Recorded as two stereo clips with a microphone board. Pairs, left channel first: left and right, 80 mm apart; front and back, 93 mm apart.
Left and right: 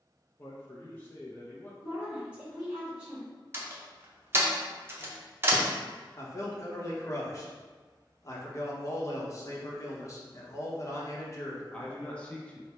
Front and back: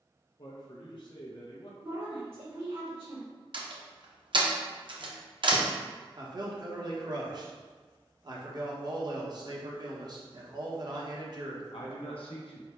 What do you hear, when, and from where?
0.4 s a man speaking: 30° left, 0.6 m
1.8 s a woman speaking: 160° right, 1.2 m
3.5 s a door slam: 150° right, 0.6 m
6.2 s a man speaking: 140° left, 0.9 m
11.7 s a man speaking: 15° left, 0.8 m